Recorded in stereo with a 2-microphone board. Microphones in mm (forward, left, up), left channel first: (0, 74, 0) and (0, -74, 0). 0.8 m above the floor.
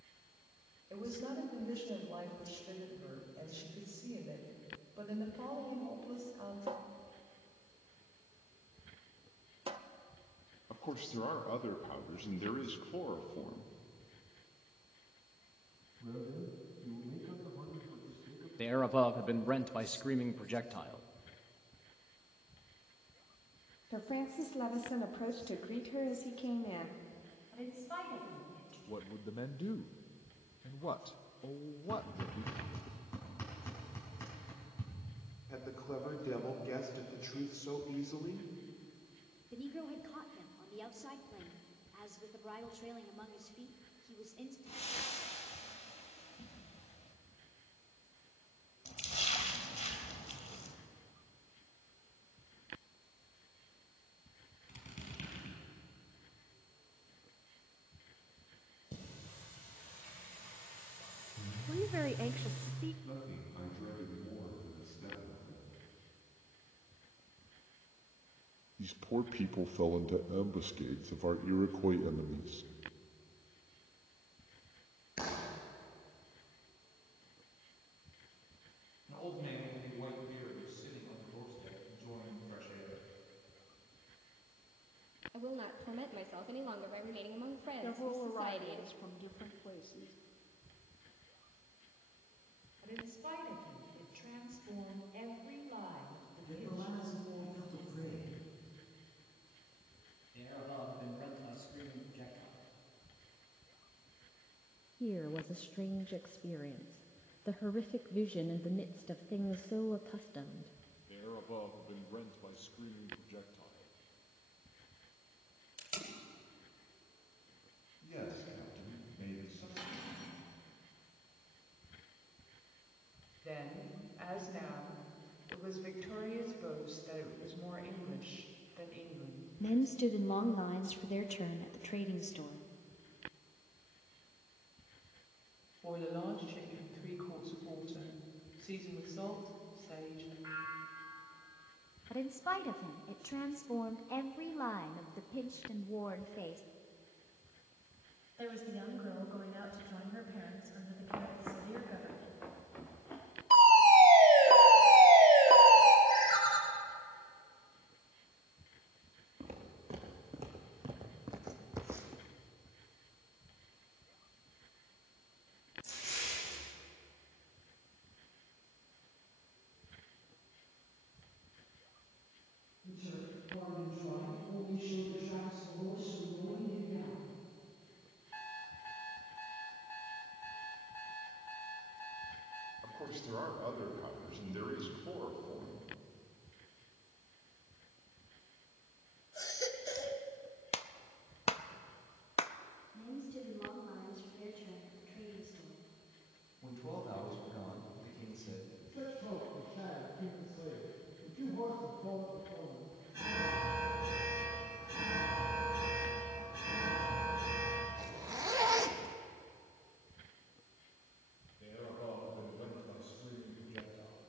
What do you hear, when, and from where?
0.9 s a woman speaking: 25° right (ahead or behind), 4 m
6.7 s a cupboard door: 40° right (ahead or behind), 0.8 m
10.7 s a man speaking: 45° left (ahead or behind), 1.2 m
16.0 s a man speaking: 30° right (ahead or behind), 6 m
18.6 s a man speaking: 5° left (ahead or behind), 0.7 m
23.9 s a woman speaking: 35° left (ahead or behind), 1.4 m
27.5 s a woman speaking: 5° left (ahead or behind), 5.5 m
28.9 s a man speaking: 35° left (ahead or behind), 0.6 m
31.9 s hammering: 20° left (ahead or behind), 5.5 m
35.5 s a man speaking: 20° left (ahead or behind), 2.5 m
39.5 s a woman speaking: centre (ahead or behind), 1.8 m
44.7 s breathing: 45° left (ahead or behind), 1.2 m
48.9 s a splash: 50° left (ahead or behind), 1.5 m
54.7 s a squeak: 60° left (ahead or behind), 3 m
58.9 s singing: 60° left (ahead or behind), 4.5 m
61.7 s a woman speaking: 15° right (ahead or behind), 0.5 m
63.0 s a man speaking: 45° left (ahead or behind), 7 m
68.8 s a man speaking: 50° right (ahead or behind), 0.7 m
75.2 s writing: 80° left, 7 m
79.1 s a man speaking: 55° left (ahead or behind), 5.5 m
85.3 s a woman speaking: 40° right (ahead or behind), 1.1 m
87.8 s a woman speaking: 35° left (ahead or behind), 1.2 m
92.8 s a woman speaking: 75° right (ahead or behind), 2.5 m
96.4 s a man speaking: 30° left (ahead or behind), 8.5 m
100.3 s a man speaking: 80° left, 5.5 m
105.0 s a woman speaking: 10° left (ahead or behind), 0.5 m
111.1 s a man speaking: 40° left (ahead or behind), 1.2 m
115.8 s tape being pulled: 70° right (ahead or behind), 2 m
118.0 s a man speaking: 55° left (ahead or behind), 5 m
119.8 s cutlery clinking: centre (ahead or behind), 8 m
123.4 s a woman speaking: 10° right (ahead or behind), 4 m
129.6 s a woman speaking: 50° left (ahead or behind), 1.0 m
135.8 s a woman speaking: 10° left (ahead or behind), 3.5 m
140.4 s a bell: 25° right (ahead or behind), 1.3 m
142.1 s a woman speaking: 20° left (ahead or behind), 1.0 m
148.4 s a woman speaking: 15° right (ahead or behind), 5 m
151.1 s footsteps: 10° right (ahead or behind), 2 m; by 153.2 s 15° left (ahead or behind), 3 m
153.5 s a fire alarm: 55° right (ahead or behind), 3 m
156.1 s a ringtone: 30° left (ahead or behind), 3 m
159.4 s footsteps: 55° right (ahead or behind), 3 m; by 162.2 s 10° right (ahead or behind), 1.5 m
165.8 s an explosion: 45° left (ahead or behind), 7.5 m
172.8 s a woman speaking: 80° left, 9.5 m
178.3 s an alarm clock: 15° left (ahead or behind), 3 m
182.8 s a man speaking: 35° right (ahead or behind), 3 m
189.4 s a baby crying: 25° left (ahead or behind), 1.2 m
190.7 s a clap: 45° left (ahead or behind), 0.6 m
192.9 s a woman speaking: 10° left (ahead or behind), 8.5 m
196.6 s a man speaking: 25° left (ahead or behind), 5 m
198.8 s a man speaking: 55° left (ahead or behind), 6 m
203.1 s an alarm: 20° right (ahead or behind), 6 m
208.0 s a zipper: 25° right (ahead or behind), 1.0 m
211.6 s a man speaking: 45° left (ahead or behind), 3.5 m